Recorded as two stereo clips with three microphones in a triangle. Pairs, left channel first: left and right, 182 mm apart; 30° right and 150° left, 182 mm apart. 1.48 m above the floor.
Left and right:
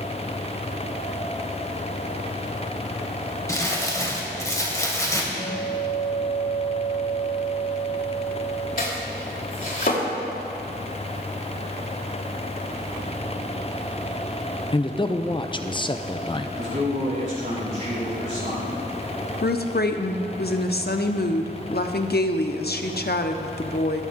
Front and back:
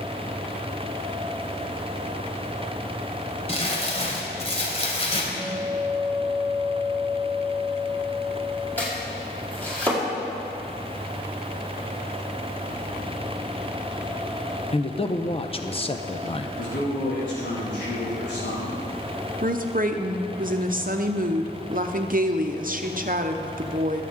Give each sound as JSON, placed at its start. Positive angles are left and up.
{"t": 3.5, "sound": "crumpling", "azimuth_deg": 20, "distance_m": 2.0}
{"t": 5.3, "sound": "a guitar", "azimuth_deg": 55, "distance_m": 3.5}
{"t": 8.8, "sound": "chopping", "azimuth_deg": 50, "distance_m": 4.0}
{"t": 14.7, "sound": "a man speaking", "azimuth_deg": 25, "distance_m": 0.8}
{"t": 16.6, "sound": "a man speaking", "azimuth_deg": -40, "distance_m": 4.5}
{"t": 19.4, "sound": "a woman speaking", "azimuth_deg": 115, "distance_m": 0.8}